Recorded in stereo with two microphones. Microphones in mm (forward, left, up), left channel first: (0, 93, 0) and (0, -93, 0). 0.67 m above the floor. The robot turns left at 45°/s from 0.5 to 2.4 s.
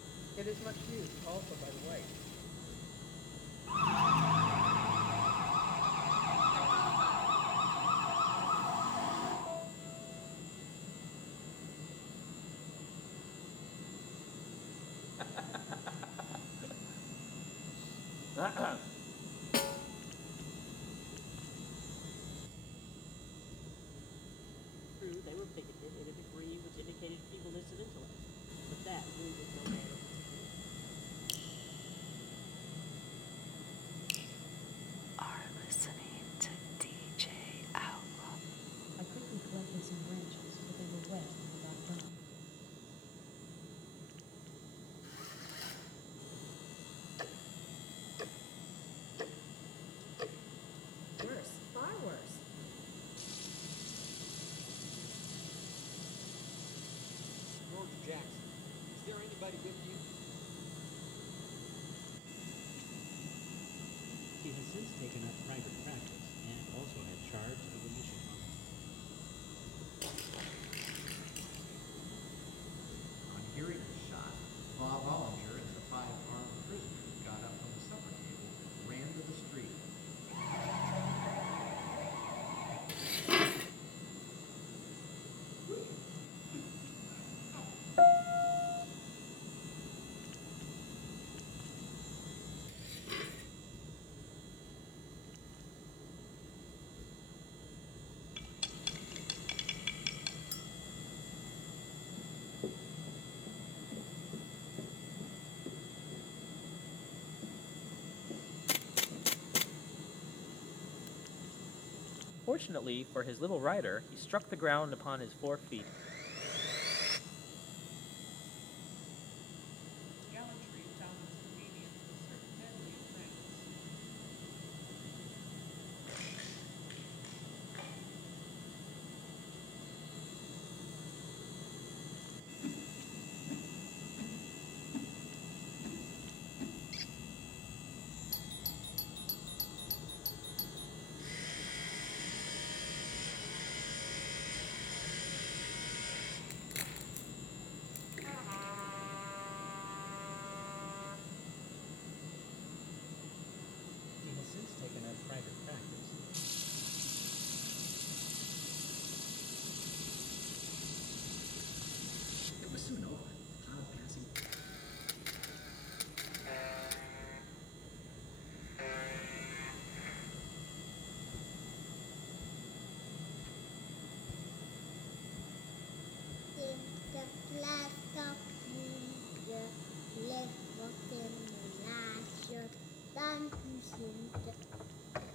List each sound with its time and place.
0.4 s a woman speaking: 5° left, 2.5 m; by 2.1 s 65° right, 2.5 m
3.7 s a siren: 30° right (ahead or behind), 7 m; by 9.3 s 85° right, 8.5 m
9.4 s a piano: 20° right (ahead or behind), 2.5 m
15.2 s laughter: 5° left (ahead or behind), 1.1 m
19.5 s a snare drum: 50° left (ahead or behind), 1.4 m
25.0 s a man speaking: 20° left (ahead or behind), 2.0 m
29.6 s a sliding door: 20° right (ahead or behind), 3.5 m
31.3 s dripping: centre (ahead or behind), 2.5 m
35.2 s whispering: 5° left (ahead or behind), 0.7 m
39.0 s a woman speaking: 35° right (ahead or behind), 4 m
45.0 s a zipper: 55° left (ahead or behind), 6.5 m
47.2 s ticking: 20° right (ahead or behind), 1.5 m
51.2 s a woman speaking: 65° left (ahead or behind), 2.5 m
53.2 s frying: 30° left (ahead or behind), 1.0 m
57.7 s a man speaking: 35° right (ahead or behind), 1.8 m
64.4 s a man speaking: 40° right (ahead or behind), 2 m
70.0 s crushing: 45° right (ahead or behind), 10 m
73.3 s a man speaking: 80° right, 4.5 m
80.3 s a siren: 55° left (ahead or behind), 7.5 m; by 82.8 s 65° left (ahead or behind), 10.5 m
82.9 s dishes clattering: 5° right (ahead or behind), 0.8 m
85.7 s a shout: 10° left (ahead or behind), 7 m
88.0 s a piano: 55° right (ahead or behind), 0.5 m
92.7 s dishes clattering: 75° right (ahead or behind), 1.6 m
98.4 s cutlery clinking: 5° right (ahead or behind), 3 m
100.5 s a clink: 60° right (ahead or behind), 0.9 m
102.2 s running footsteps: 45° right (ahead or behind), 2.0 m
108.7 s a gunshot: 30° left (ahead or behind), 0.5 m
112.5 s a man speaking: 10° left (ahead or behind), 0.5 m
115.8 s sawing: 60° right (ahead or behind), 0.5 m
120.3 s a woman speaking: 50° right (ahead or behind), 4.5 m
126.1 s crushing: 85° right, 8 m
132.6 s a whoosh: 65° left (ahead or behind), 3.5 m
136.9 s a squeak: 65° left (ahead or behind), 0.6 m
138.3 s a doorbell: 15° left (ahead or behind), 1.0 m
141.2 s hammering: 45° right (ahead or behind), 4 m
146.5 s a crack: 65° right (ahead or behind), 5.5 m
148.2 s a trumpet: 20° right (ahead or behind), 5.5 m
154.2 s a man speaking: 25° right (ahead or behind), 2 m
156.3 s frying: 30° right (ahead or behind), 1.1 m
162.6 s a man speaking: 65° left (ahead or behind), 8.5 m
164.3 s a camera shutter: 70° left (ahead or behind), 2.5 m
166.4 s a buzzer: 45° left (ahead or behind), 3 m
170.4 s a whoosh: 5° right (ahead or behind), 1.4 m
176.6 s singing: 15° left (ahead or behind), 1.6 m
183.5 s running footsteps: 5° left (ahead or behind), 1.9 m; by 185.3 s 15° right (ahead or behind), 3.5 m